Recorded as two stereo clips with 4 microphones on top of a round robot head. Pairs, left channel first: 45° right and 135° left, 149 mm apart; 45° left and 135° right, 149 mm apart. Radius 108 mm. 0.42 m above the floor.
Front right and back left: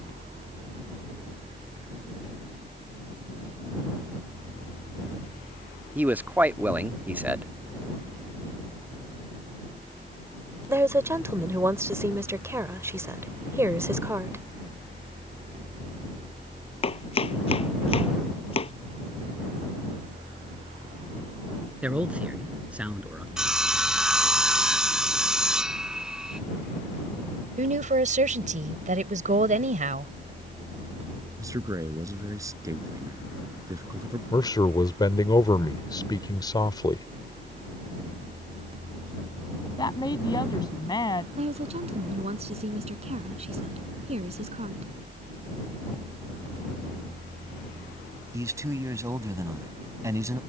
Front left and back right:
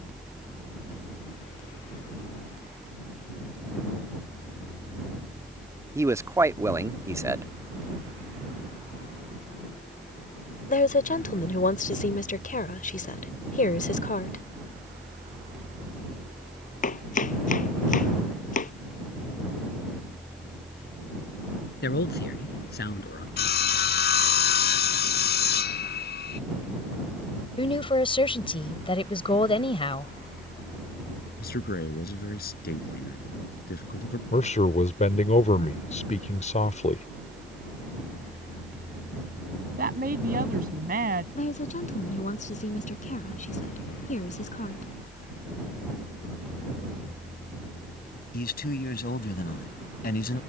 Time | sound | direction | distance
6.0 | a man speaking | 165° right | ?
10.7 | a woman speaking | 65° left | ?
16.8 | chopping | 10° left | ?
21.8 | a man speaking | 55° left | ?
23.4 | sawing | 50° left | ?
27.6 | a woman speaking | 100° left | ?
31.4 | a man speaking | 65° left | ?
34.3 | a man speaking | 15° left | ?
39.8 | a woman speaking | 110° right | ?
41.4 | a woman speaking | 85° left | ?
48.3 | a man speaking | 65° left | ?